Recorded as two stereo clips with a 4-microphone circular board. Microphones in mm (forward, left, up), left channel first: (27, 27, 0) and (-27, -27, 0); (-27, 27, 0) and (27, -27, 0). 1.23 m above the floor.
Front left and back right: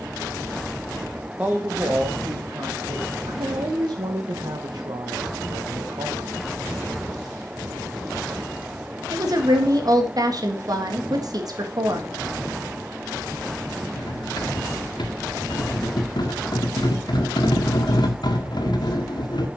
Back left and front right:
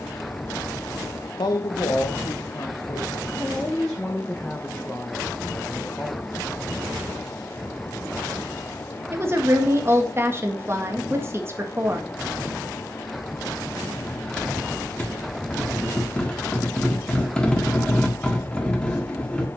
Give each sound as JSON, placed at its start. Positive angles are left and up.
{"t": 1.4, "sound": "a man speaking", "azimuth_deg": 150, "distance_m": 0.9}
{"t": 3.3, "sound": "a woman speaking", "azimuth_deg": -140, "distance_m": 1.5}
{"t": 9.1, "sound": "a woman speaking", "azimuth_deg": -100, "distance_m": 1.7}
{"t": 14.0, "sound": "cutlery clinking", "azimuth_deg": 60, "distance_m": 1.5}